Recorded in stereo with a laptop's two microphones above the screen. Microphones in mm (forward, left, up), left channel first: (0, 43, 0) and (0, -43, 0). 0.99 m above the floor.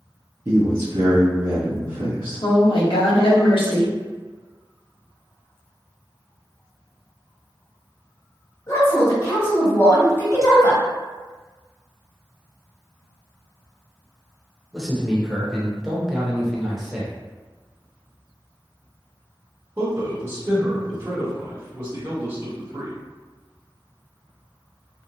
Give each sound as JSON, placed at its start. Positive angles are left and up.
{"t": 0.5, "sound": "a man speaking", "side_deg": -35, "distance_m": 0.9}
{"t": 2.4, "sound": "a woman speaking", "side_deg": 70, "distance_m": 0.9}
{"t": 8.7, "sound": "a woman speaking", "side_deg": 45, "distance_m": 1.6}
{"t": 14.7, "sound": "a man speaking", "side_deg": -5, "distance_m": 1.0}
{"t": 19.8, "sound": "a man speaking", "side_deg": -30, "distance_m": 1.1}